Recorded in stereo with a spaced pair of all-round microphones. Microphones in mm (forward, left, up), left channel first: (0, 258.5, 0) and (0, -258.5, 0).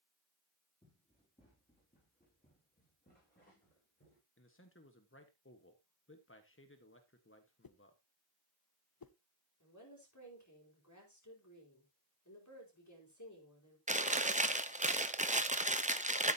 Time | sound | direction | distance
0.8 | running footsteps | 10° left (ahead or behind) | 5.5 m
4.4 | a man speaking | 25° left (ahead or behind) | 1.2 m
7.6 | a whoosh | 45° left (ahead or behind) | 0.6 m
9.6 | a woman speaking | 35° left (ahead or behind) | 4.5 m
13.9 | chewing | 15° right (ahead or behind) | 0.7 m